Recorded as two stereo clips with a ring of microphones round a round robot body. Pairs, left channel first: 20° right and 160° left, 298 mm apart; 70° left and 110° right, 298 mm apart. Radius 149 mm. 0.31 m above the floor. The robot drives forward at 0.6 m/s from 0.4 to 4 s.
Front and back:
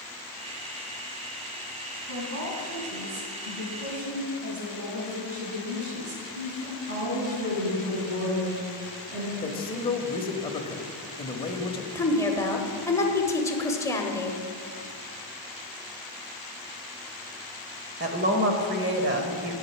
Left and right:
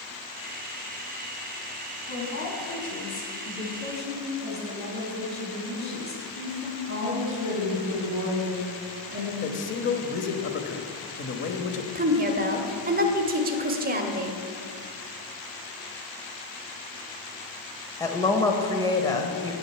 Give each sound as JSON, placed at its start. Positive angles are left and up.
{"t": 2.1, "sound": "a woman speaking", "azimuth_deg": 120, "distance_m": 3.0}
{"t": 6.9, "sound": "a woman speaking", "azimuth_deg": -155, "distance_m": 3.0}
{"t": 9.4, "sound": "a man speaking", "azimuth_deg": 40, "distance_m": 1.1}
{"t": 11.9, "sound": "a woman speaking", "azimuth_deg": -95, "distance_m": 1.0}
{"t": 18.0, "sound": "a woman speaking", "azimuth_deg": 140, "distance_m": 1.1}